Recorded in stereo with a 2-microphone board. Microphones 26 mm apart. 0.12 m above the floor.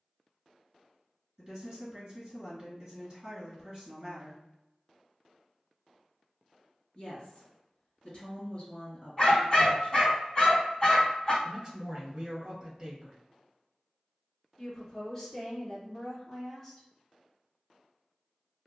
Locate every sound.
1.4 s a woman speaking: 30° right (ahead or behind), 1.9 m
7.0 s a woman speaking: 40° left (ahead or behind), 2.0 m
9.2 s a dog barking: 25° left (ahead or behind), 1.7 m
11.4 s a man speaking: 15° right (ahead or behind), 1.4 m
14.6 s a woman speaking: 10° left (ahead or behind), 1.7 m